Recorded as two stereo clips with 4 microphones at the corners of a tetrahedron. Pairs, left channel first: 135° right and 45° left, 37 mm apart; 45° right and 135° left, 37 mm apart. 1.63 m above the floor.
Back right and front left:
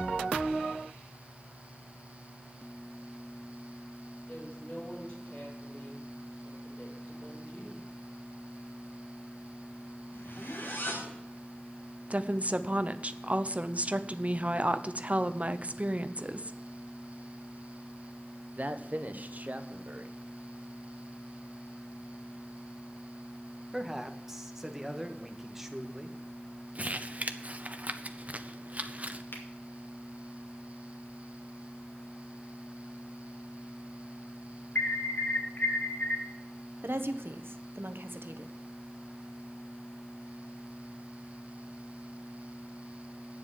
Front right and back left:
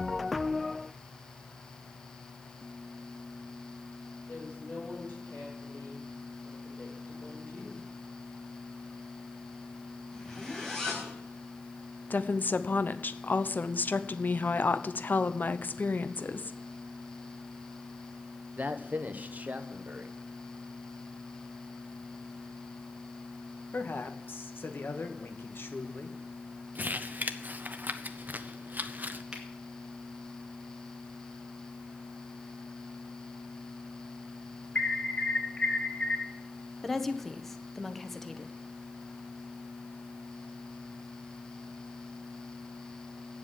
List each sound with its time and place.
4.3 s a woman speaking: 75° right, 7 m
10.1 s a zipper: 120° right, 3 m
12.1 s a woman speaking: 10° right, 0.7 m
18.6 s a man speaking: 90° left, 1.0 m
23.7 s a man speaking: 35° right, 1.2 m
26.8 s crumpling: 95° left, 0.7 m
29.3 s a finger snap: 155° right, 2 m
34.8 s an alarm: 105° right, 1.8 m
36.8 s a woman speaking: 35° left, 1.0 m